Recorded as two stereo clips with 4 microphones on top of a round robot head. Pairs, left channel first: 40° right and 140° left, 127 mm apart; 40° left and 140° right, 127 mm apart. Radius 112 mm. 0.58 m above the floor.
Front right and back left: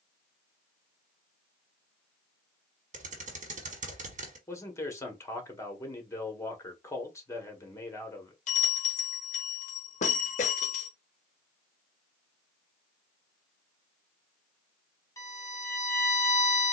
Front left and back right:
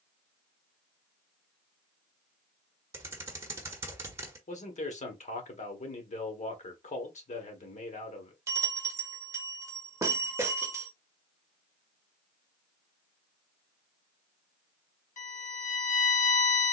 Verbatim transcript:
Wasn't there some talk about Whitney Bill Walker Colts that had been made out of...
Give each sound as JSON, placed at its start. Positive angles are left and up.
{"t": 2.9, "sound": "typing on a keyboard", "azimuth_deg": 150, "distance_m": 1.4}
{"t": 4.5, "sound": "a man speaking", "azimuth_deg": 25, "distance_m": 1.3}
{"t": 8.5, "sound": "a bell", "azimuth_deg": -70, "distance_m": 0.5}
{"t": 15.2, "sound": "a violin", "azimuth_deg": 25, "distance_m": 1.4}